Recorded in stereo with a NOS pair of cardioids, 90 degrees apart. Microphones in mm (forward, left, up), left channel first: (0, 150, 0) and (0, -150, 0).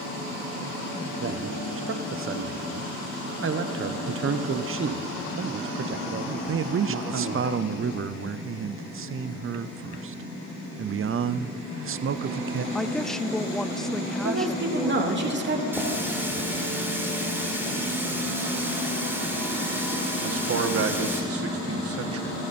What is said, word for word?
Then, struck with a sudden idea, I left her and turned toward the sheep, almost projected away. They had reached the spot on the river where Ian had seen her first, and beyond the smoke of the camp. I guess she won't want to sling hash anymore. No, she just got. As far back as the sixteenth century.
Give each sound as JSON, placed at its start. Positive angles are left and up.
{"t": 1.2, "sound": "a man speaking", "azimuth_deg": -45, "distance_m": 1.2}
{"t": 6.5, "sound": "a man speaking", "azimuth_deg": -45, "distance_m": 0.9}
{"t": 12.8, "sound": "a woman speaking", "azimuth_deg": 0, "distance_m": 0.6}
{"t": 14.2, "sound": "a woman speaking", "azimuth_deg": -35, "distance_m": 3.0}
{"t": 15.7, "sound": "a running tap", "azimuth_deg": -5, "distance_m": 3.5}
{"t": 20.2, "sound": "a man speaking", "azimuth_deg": -50, "distance_m": 1.9}